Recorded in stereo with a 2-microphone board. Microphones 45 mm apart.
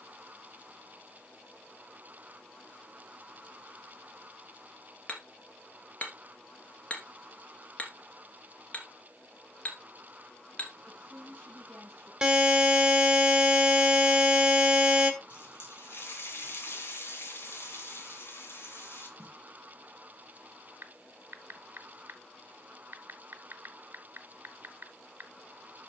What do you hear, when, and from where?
5.1 s hammering: 30° left (ahead or behind), 1.7 m
10.9 s a woman speaking: 20° left (ahead or behind), 4 m
12.2 s a buzzer: 15° right (ahead or behind), 1.2 m
15.3 s a running tap: 65° left (ahead or behind), 2 m
19.2 s a snare drum: 65° left (ahead or behind), 2.5 m
20.8 s typing on a keyboard: 55° right (ahead or behind), 0.9 m